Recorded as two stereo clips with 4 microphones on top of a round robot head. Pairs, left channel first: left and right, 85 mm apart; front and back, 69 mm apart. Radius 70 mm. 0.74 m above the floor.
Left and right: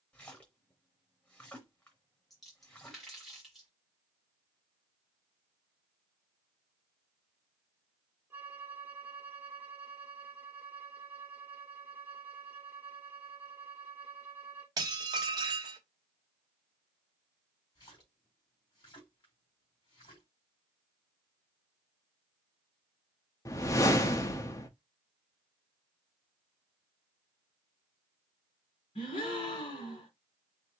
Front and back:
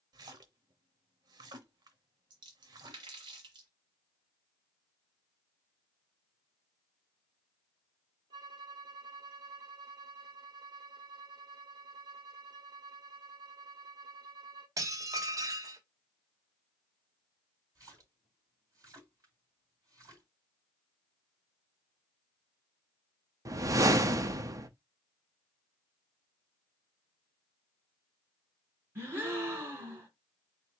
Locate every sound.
0.1 s a splash: 170° left, 0.7 m
2.3 s a splash: straight behind, 1.3 m
8.3 s a violin: 160° right, 1.4 m
14.8 s dishes clattering: 135° right, 1.1 m
17.8 s a splash: 145° left, 3 m
23.4 s a whoosh: 145° left, 0.7 m
28.9 s a gasp: 130° left, 2 m